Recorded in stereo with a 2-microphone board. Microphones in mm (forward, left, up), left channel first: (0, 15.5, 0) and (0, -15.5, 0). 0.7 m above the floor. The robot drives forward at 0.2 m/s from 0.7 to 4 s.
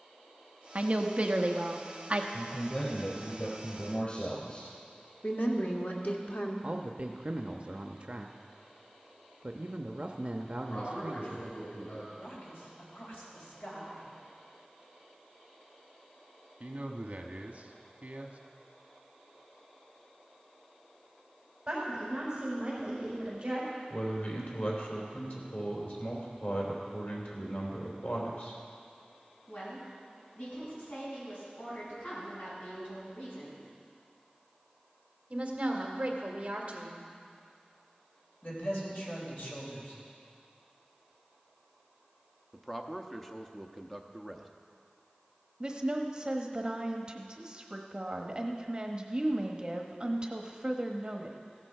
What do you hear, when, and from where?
0.8 s a woman speaking: 45° right (ahead or behind), 0.8 m; by 2.2 s 40° right (ahead or behind), 0.9 m
2.3 s a man speaking: 35° left (ahead or behind), 2.5 m; by 4.7 s 40° left (ahead or behind), 2.5 m
5.2 s a woman speaking: 65° left (ahead or behind), 1.6 m
6.6 s a man speaking: 40° right (ahead or behind), 0.6 m
10.6 s a man speaking: 70° left (ahead or behind), 5 m
12.1 s a woman speaking: 75° left (ahead or behind), 3.5 m
16.6 s a man speaking: 55° right (ahead or behind), 1.0 m
21.7 s a woman speaking: 30° right (ahead or behind), 4.5 m
23.9 s a man speaking: 65° left (ahead or behind), 3 m
29.5 s a woman speaking: 65° left (ahead or behind), 6 m
35.3 s a woman speaking: 35° right (ahead or behind), 2.0 m
38.4 s a man speaking: 70° left (ahead or behind), 3.5 m
42.5 s a man speaking: 5° left (ahead or behind), 0.8 m
45.6 s a woman speaking: 30° right (ahead or behind), 1.1 m